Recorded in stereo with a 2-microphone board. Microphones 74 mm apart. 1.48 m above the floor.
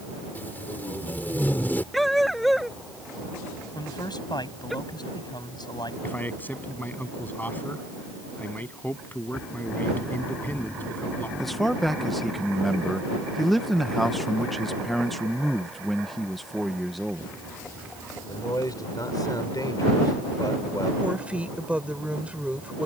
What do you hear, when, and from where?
0.3 s tape being pulled: 30° left (ahead or behind)
1.9 s a dog barking: centre (ahead or behind)
3.8 s a man speaking: 75° left (ahead or behind)
6.0 s a man speaking: 25° left (ahead or behind)
11.4 s a man speaking: centre (ahead or behind)
18.3 s a man speaking: 65° left (ahead or behind)
21.0 s a woman speaking: 20° right (ahead or behind)